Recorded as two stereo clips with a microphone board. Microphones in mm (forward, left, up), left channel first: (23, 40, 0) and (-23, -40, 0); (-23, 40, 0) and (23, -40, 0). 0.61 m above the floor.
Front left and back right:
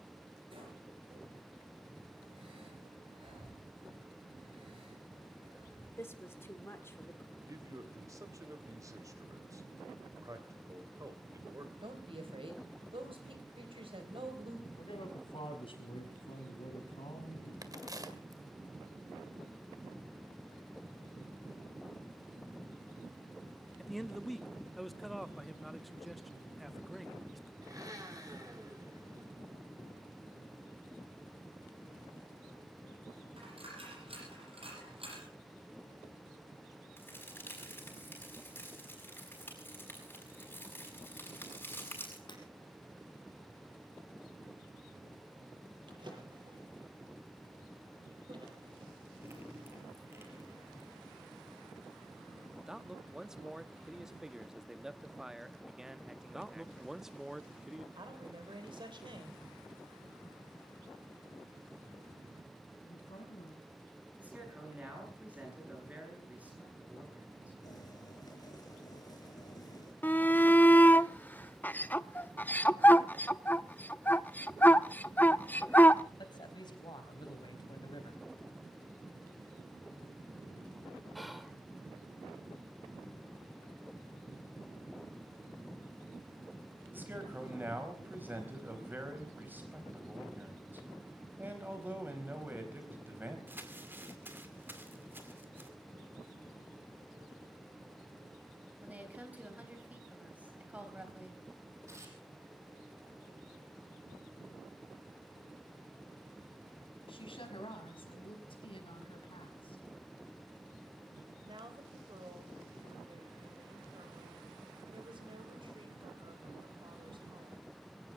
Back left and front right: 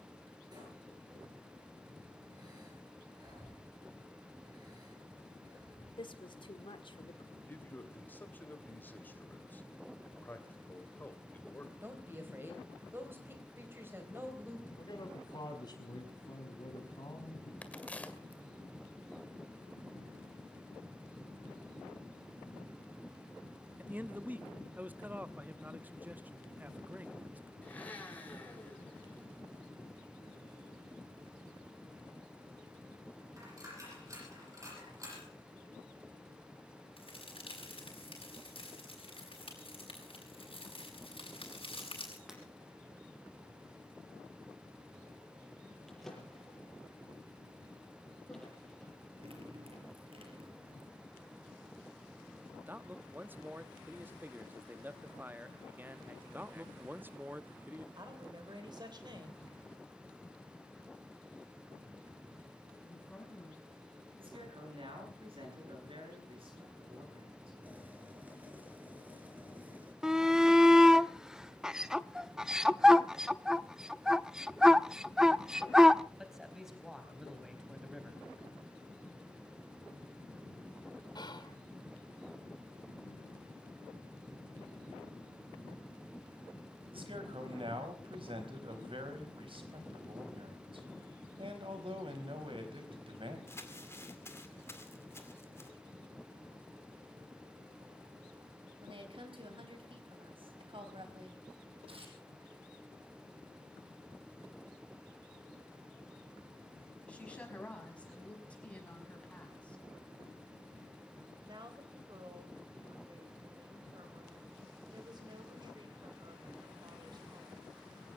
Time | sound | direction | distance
0.5 | breathing | 105° right | 9.5 m
6.0 | a woman speaking | 120° left | 1.6 m
7.3 | a man speaking | 170° right | 2.5 m
11.8 | a woman speaking | 125° right | 3.5 m
14.8 | a man speaking | 80° left | 5 m
17.6 | a crack | 165° right | 2.0 m
23.8 | a man speaking | 25° right | 0.5 m
27.6 | a blender | 170° right | 5.5 m
33.4 | a dropped coin | 115° right | 8 m
37.0 | a crack | 130° left | 5.5 m
42.3 | breaking glass | 25° left | 3.5 m
45.9 | a drawer | 155° right | 7.5 m
49.2 | dripping | 55° right | 5 m
52.7 | a man speaking | 45° right | 0.6 m
56.3 | a man speaking | 40° right | 0.5 m
58.0 | a man speaking | 95° right | 3.5 m
62.8 | a woman speaking | 30° left | 5 m
64.2 | a man speaking | 45° right | 9 m
67.6 | boiling | 10° left | 4 m
70.0 | a shout | 15° left | 0.6 m
76.2 | a man speaking | 25° left | 3.5 m
81.2 | whispering | 150° left | 2.5 m
86.9 | a man speaking | 50° right | 4.5 m
93.5 | crumpling | 175° left | 2 m
98.8 | a woman speaking | 45° right | 3 m
101.9 | tearing paper | 60° right | 4.5 m
107.1 | a woman speaking | 45° left | 5.5 m
111.4 | a woman speaking | 95° right | 3.5 m